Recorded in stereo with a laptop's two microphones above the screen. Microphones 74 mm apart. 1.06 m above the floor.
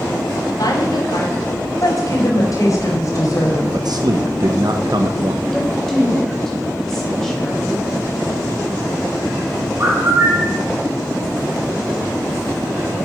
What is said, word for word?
Let's give him a taste of his dessert. But sleep did not come at once. Don't do that.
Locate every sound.
0.5 s a woman speaking: 70° left (ahead or behind), 3.5 m
1.8 s a woman speaking: 50° left (ahead or behind), 4.5 m
3.7 s a man speaking: 65° right (ahead or behind), 0.8 m
5.5 s a woman speaking: 5° left (ahead or behind), 5 m
9.8 s a bird: 35° right (ahead or behind), 2 m